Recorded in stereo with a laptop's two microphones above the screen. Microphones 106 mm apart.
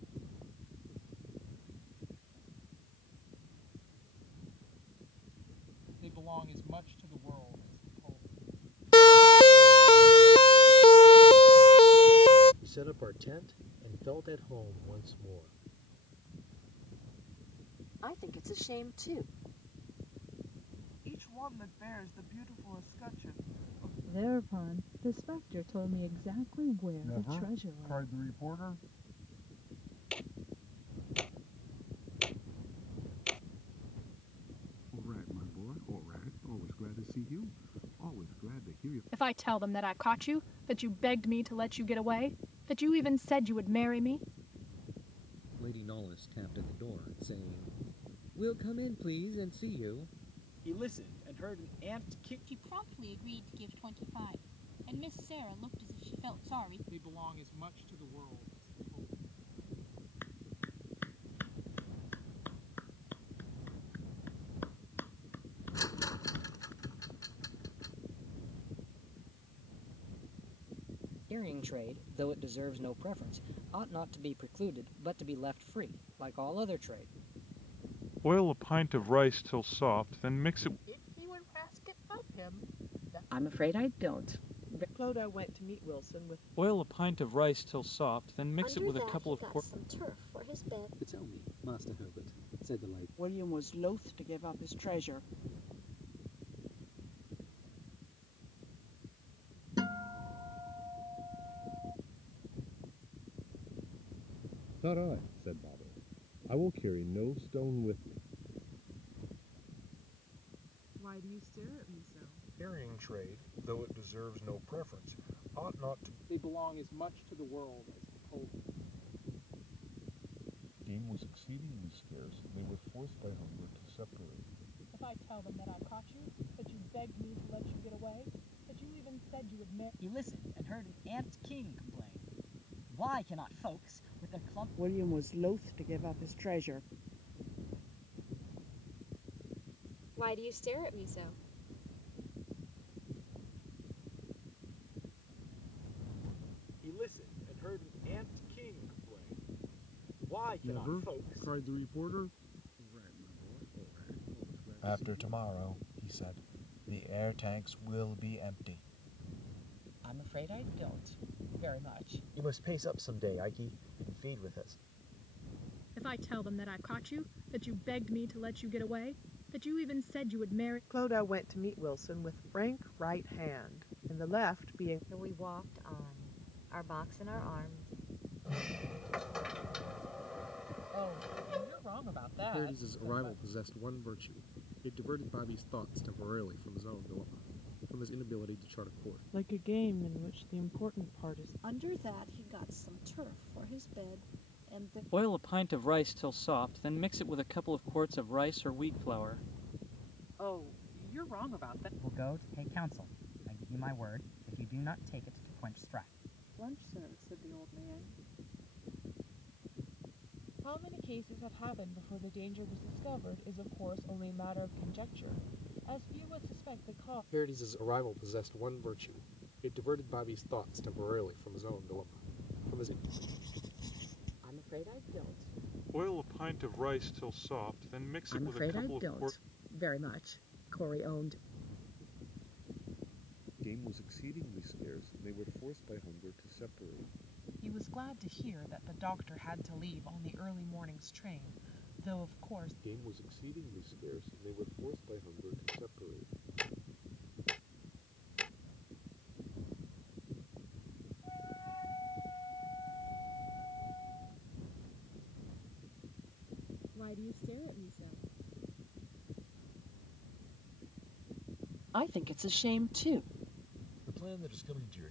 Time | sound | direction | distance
6.0 | a woman speaking | 70° right (ahead or behind) | ?
8.9 | a siren | 50° left (ahead or behind) | ?
12.6 | a man speaking | 50° right (ahead or behind) | ?
18.0 | a woman speaking | 35° left (ahead or behind) | ?
21.1 | a woman speaking | 20° left (ahead or behind) | ?
24.1 | a woman speaking | 45° right (ahead or behind) | ?
27.0 | a man speaking | 30° left (ahead or behind) | ?
30.1 | ticking | 10° left (ahead or behind) | ?
34.9 | a man speaking | 5° left (ahead or behind) | ?
39.1 | a woman speaking | centre (ahead or behind) | ?
45.6 | a man speaking | 55° left (ahead or behind) | ?
50.6 | a man speaking | 10° left (ahead or behind) | ?
52.5 | a woman speaking | 70° right (ahead or behind) | ?
56.9 | a woman speaking | 80° right | ?
60.2 | a clap | 20° left (ahead or behind) | ?
65.7 | a rattle | 35° left (ahead or behind) | ?
71.3 | a man speaking | 80° right | ?
78.2 | a man speaking | 15° left (ahead or behind) | ?
80.9 | a woman speaking | 35° left (ahead or behind) | ?
83.3 | a woman speaking | 15° right (ahead or behind) | ?
85.0 | a woman speaking | 70° left (ahead or behind) | ?
86.6 | a man speaking | 60° left (ahead or behind) | ?
88.6 | a woman speaking | 55° right (ahead or behind) | ?
91.0 | a man speaking | 60° left (ahead or behind) | ?
93.2 | a woman speaking | 70° left (ahead or behind) | ?
99.8 | a guitar | 40° right (ahead or behind) | ?
104.8 | a man speaking | 75° right (ahead or behind) | ?
111.0 | a woman speaking | 30° right (ahead or behind) | ?
112.6 | a man speaking | 25° right (ahead or behind) | ?
116.3 | a woman speaking | 75° left (ahead or behind) | ?
120.9 | a man speaking | 80° right | ?
124.9 | a woman speaking | 75° left (ahead or behind) | ?
130.0 | a man speaking | centre (ahead or behind) | ?
134.8 | a woman speaking | 25° right (ahead or behind) | ?
140.2 | a woman speaking | 80° left | ?
146.8 | a man speaking | 20° left (ahead or behind) | ?
150.6 | a man speaking | 70° left (ahead or behind) | ?
152.8 | a man speaking | 40° right (ahead or behind) | ?
154.8 | a man speaking | 65° left (ahead or behind) | ?
160.0 | a woman speaking | 85° right | ?
162.4 | a man speaking | 45° right (ahead or behind) | ?
166.0 | a woman speaking | 5° right (ahead or behind) | ?
170.9 | a woman speaking | 30° left (ahead or behind) | ?
175.1 | a woman speaking | 10° left (ahead or behind) | ?
178.4 | a sliding door | 5° right (ahead or behind) | ?
180.9 | a woman speaking | 55° right (ahead or behind) | ?
182.5 | a man speaking | 60° left (ahead or behind) | ?
189.3 | a woman speaking | 75° left (ahead or behind) | ?
191.6 | a woman speaking | 75° right (ahead or behind) | ?
195.1 | a man speaking | 60° left (ahead or behind) | ?
200.4 | a woman speaking | 20° left (ahead or behind) | ?
202.0 | a man speaking | 25° left (ahead or behind) | ?
206.6 | a woman speaking | 30° right (ahead or behind) | ?
210.6 | a woman speaking | 65° left (ahead or behind) | ?
217.3 | a man speaking | 70° left (ahead or behind) | ?
223.0 | writing | 40° left (ahead or behind) | ?
224.4 | a woman speaking | 50° right (ahead or behind) | ?
225.9 | a man speaking | 5° right (ahead or behind) | ?
228.3 | a woman speaking | 35° left (ahead or behind) | ?
233.6 | a man speaking | 30° left (ahead or behind) | ?
237.6 | a woman speaking | 5° right (ahead or behind) | ?
242.8 | a man speaking | 65° right (ahead or behind) | ?
245.7 | ticking | 10° left (ahead or behind) | ?
251.2 | a flute | 45° left (ahead or behind) | ?
256.9 | a woman speaking | 70° left (ahead or behind) | ?
261.9 | a woman speaking | 60° right (ahead or behind) | ?
264.1 | a man speaking | 10° right (ahead or behind) | ?